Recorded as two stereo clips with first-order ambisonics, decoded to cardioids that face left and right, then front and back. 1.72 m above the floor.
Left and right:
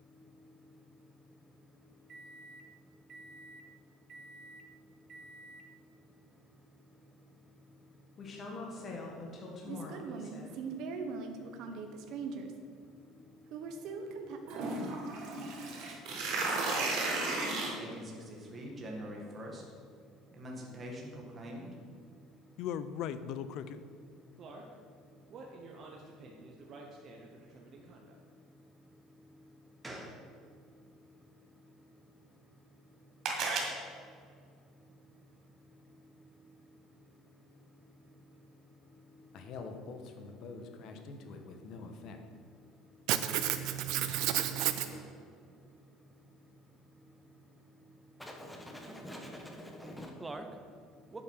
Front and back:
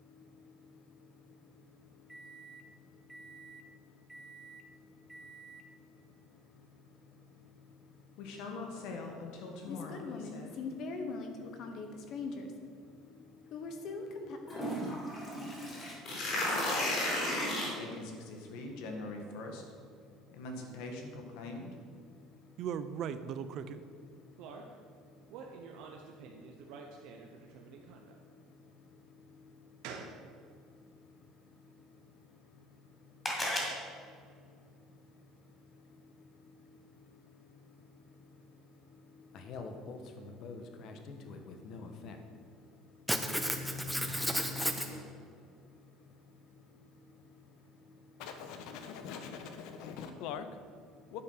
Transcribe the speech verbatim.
We shall not sail until tomorrow, this good woman said. Seemed very willing to accommodate the strangers, who were soon compelled. eighteen sixty-three, January first, Emancipation proclaimed. You are right, Little Cricket. Clark, what, in your honest opinion, is the right standard for determining conduct? A hail of bolts from the bows crashed into it with no effect. Clark, what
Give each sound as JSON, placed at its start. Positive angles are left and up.
{"t": 2.1, "sound": "a microwave", "azimuth_deg": -100, "distance_m": 0.9}
{"t": 8.2, "sound": "a woman speaking", "azimuth_deg": 25, "distance_m": 1.4}
{"t": 9.7, "sound": "a woman speaking", "azimuth_deg": -50, "distance_m": 1.1}
{"t": 14.5, "sound": "a toilet flushing", "azimuth_deg": -65, "distance_m": 2.5}
{"t": 16.1, "sound": "tearing paper", "azimuth_deg": -55, "distance_m": 4.0}
{"t": 17.8, "sound": "a man speaking", "azimuth_deg": -20, "distance_m": 1.8}
{"t": 22.6, "sound": "a man speaking", "azimuth_deg": 130, "distance_m": 0.6}
{"t": 24.4, "sound": "a man speaking", "azimuth_deg": -150, "distance_m": 1.0}
{"t": 29.8, "sound": "a gunshot", "azimuth_deg": -170, "distance_m": 1.3}
{"t": 33.2, "sound": "a camera shutter", "azimuth_deg": -70, "distance_m": 1.9}
{"t": 39.3, "sound": "a man speaking", "azimuth_deg": 45, "distance_m": 1.2}
{"t": 43.1, "sound": "writing", "azimuth_deg": -90, "distance_m": 0.6}
{"t": 48.2, "sound": "writing", "azimuth_deg": 5, "distance_m": 1.0}
{"t": 50.2, "sound": "a man speaking", "azimuth_deg": -10, "distance_m": 0.7}